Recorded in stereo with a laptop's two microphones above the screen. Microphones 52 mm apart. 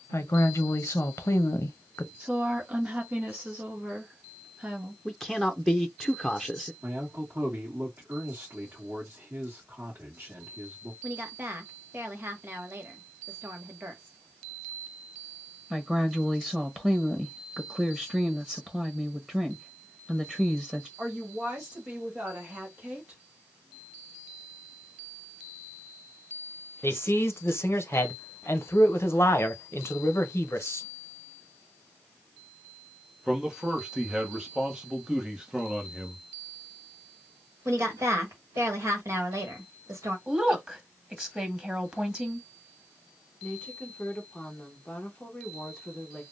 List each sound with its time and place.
0.1 s a woman speaking: 75° left (ahead or behind), 0.6 m
2.2 s a woman speaking: 25° right (ahead or behind), 1.0 m
5.0 s a man speaking: centre (ahead or behind), 0.5 m
6.8 s a man speaking: 55° right (ahead or behind), 1.3 m
11.0 s a woman speaking: 40° right (ahead or behind), 0.8 m
15.7 s a woman speaking: 10° right (ahead or behind), 1.1 m
21.0 s a woman speaking: 30° right (ahead or behind), 1.2 m
26.8 s a man speaking: 60° left (ahead or behind), 0.6 m
33.3 s a man speaking: 15° right (ahead or behind), 0.7 m
37.6 s a woman speaking: 75° right (ahead or behind), 1.1 m
40.3 s a woman speaking: 20° right (ahead or behind), 1.5 m
43.4 s a woman speaking: 25° left (ahead or behind), 1.0 m